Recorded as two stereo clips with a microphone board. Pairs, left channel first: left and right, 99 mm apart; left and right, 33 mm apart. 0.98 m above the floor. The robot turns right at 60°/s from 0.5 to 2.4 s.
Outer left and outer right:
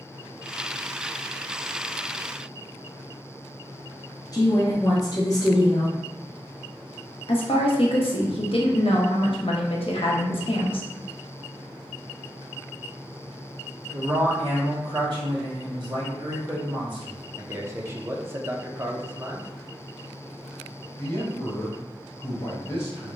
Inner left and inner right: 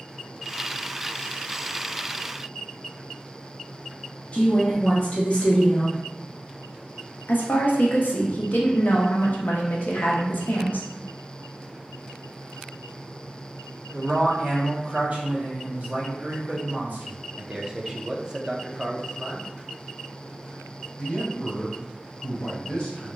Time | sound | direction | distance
4.3 | a woman speaking | 35° left (ahead or behind) | 0.6 m
7.3 | a woman speaking | 65° left (ahead or behind) | 0.7 m
13.9 | a man speaking | 50° right (ahead or behind) | 1.3 m
17.4 | a man speaking | 25° right (ahead or behind) | 0.5 m
21.0 | a man speaking | 25° left (ahead or behind) | 1.3 m